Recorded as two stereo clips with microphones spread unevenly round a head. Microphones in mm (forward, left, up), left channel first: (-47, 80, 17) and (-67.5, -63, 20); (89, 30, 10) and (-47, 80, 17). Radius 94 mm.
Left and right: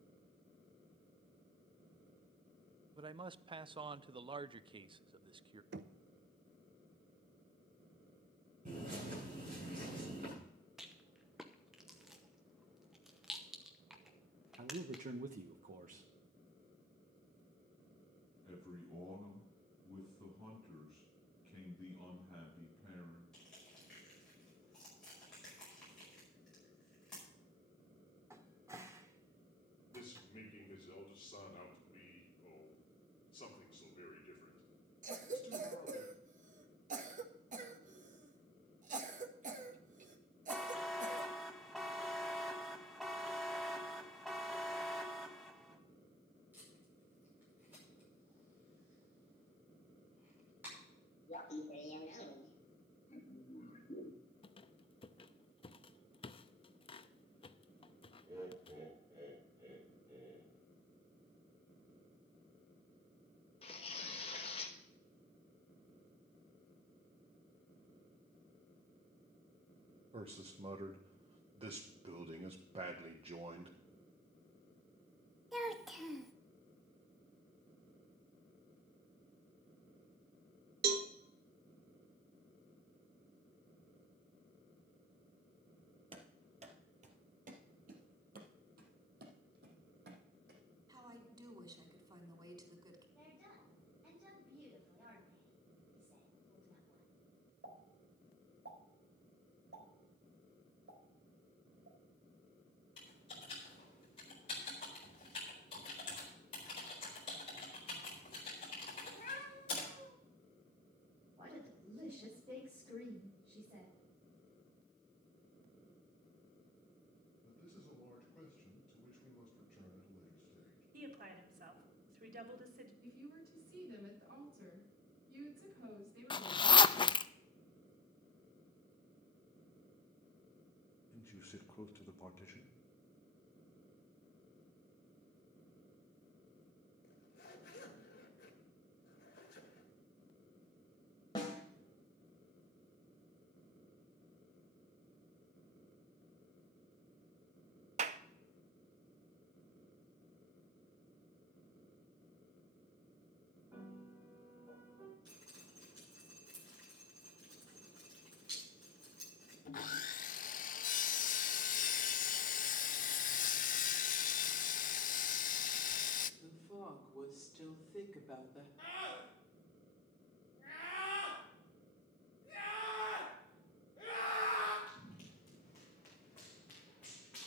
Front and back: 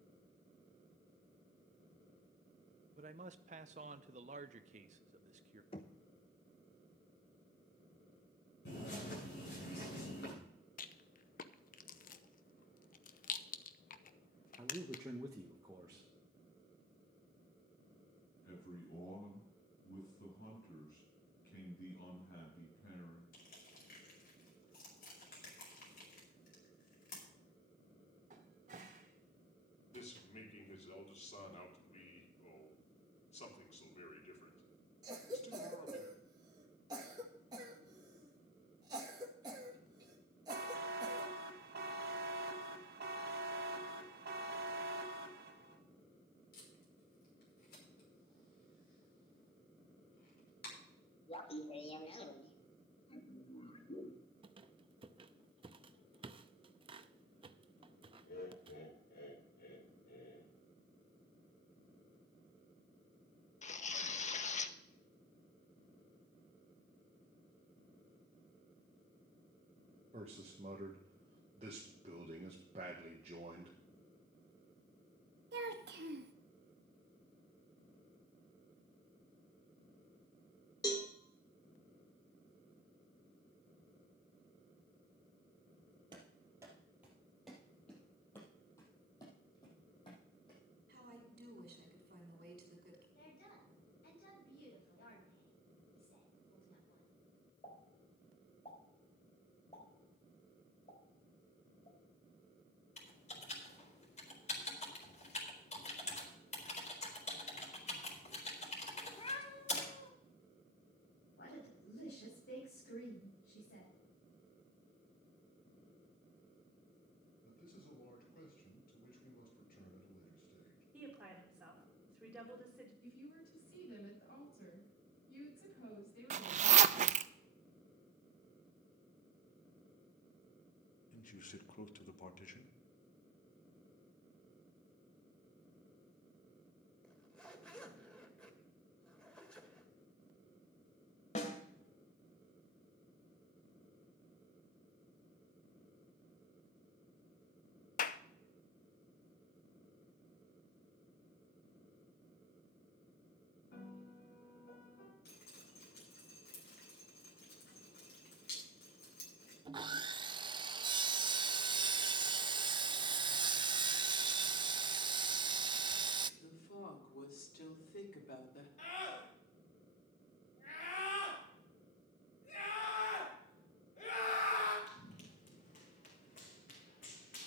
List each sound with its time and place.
3.0 s a man speaking: 155° right, 0.7 m
5.7 s knocking: 85° right, 0.6 m
8.7 s a bird: 45° right, 8.5 m
10.8 s a rattle: 10° right, 0.8 m
14.6 s a man speaking: 125° right, 1.0 m
18.4 s a man speaking: 45° right, 7.5 m
23.3 s crushing: 5° right, 5 m
28.3 s a cupboard door: 165° right, 1.3 m
29.9 s a man speaking: 20° left, 4 m
35.0 s a cough: 130° right, 1.8 m
40.5 s a buzzer: 170° left, 1.8 m
46.5 s tape being pulled: 20° right, 5.5 m
51.3 s laughter: 25° left, 2.5 m
54.4 s a squeak: 120° left, 0.7 m
58.2 s laughter: 25° right, 4.5 m
63.6 s tearing paper: 20° left, 1.1 m
70.1 s a man speaking: 145° right, 1.4 m
75.5 s a child speaking: 170° left, 1.6 m
80.8 s a cowbell: 90° right, 1.5 m
86.1 s running footsteps: 140° right, 2 m; by 90.6 s 85° right, 4 m
90.9 s a woman speaking: 160° right, 4 m
93.2 s a woman speaking: 15° right, 6.5 m
97.6 s a pop: 80° right, 4.5 m
103.0 s typing on a keyboard: 15° left, 4 m
109.1 s a cat meowing: 25° left, 2.5 m
111.4 s a woman speaking: 35° right, 6.5 m
117.4 s a man speaking: 10° right, 6.5 m
120.9 s a woman speaking: 115° right, 4 m
123.0 s a woman speaking: 60° right, 7 m
126.3 s a zipper: 135° left, 0.6 m
131.1 s a man speaking: 5° left, 1.4 m
137.0 s a zipper: 65° left, 2.5 m
141.3 s a snare drum: 15° left, 2.5 m
148.0 s a clap: 50° right, 0.5 m
153.7 s a piano: 20° right, 3 m
155.2 s dripping: 30° right, 8.5 m
159.7 s sawing: 100° left, 0.6 m
166.4 s a woman speaking: 10° right, 3 m
168.8 s a scream: 10° left, 5 m
174.9 s running footsteps: 15° left, 4.5 m; by 177.5 s 5° right, 4.5 m